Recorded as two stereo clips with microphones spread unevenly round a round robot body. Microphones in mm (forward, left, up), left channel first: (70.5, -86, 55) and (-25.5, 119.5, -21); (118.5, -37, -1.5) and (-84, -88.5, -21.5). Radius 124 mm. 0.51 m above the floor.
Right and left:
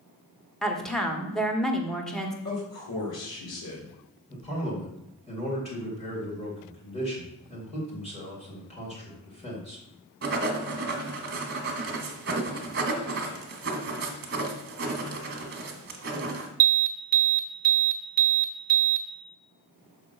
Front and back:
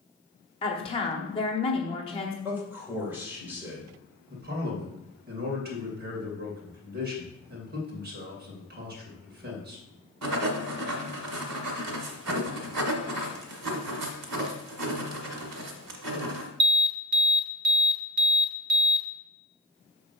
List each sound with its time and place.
0.6 s a woman speaking: 65° left, 0.9 m
2.5 s a man speaking: 90° right, 2.5 m
4.3 s a man speaking: 140° right, 2.5 m
10.2 s writing: 170° left, 1.2 m
16.6 s an alarm: 150° left, 0.8 m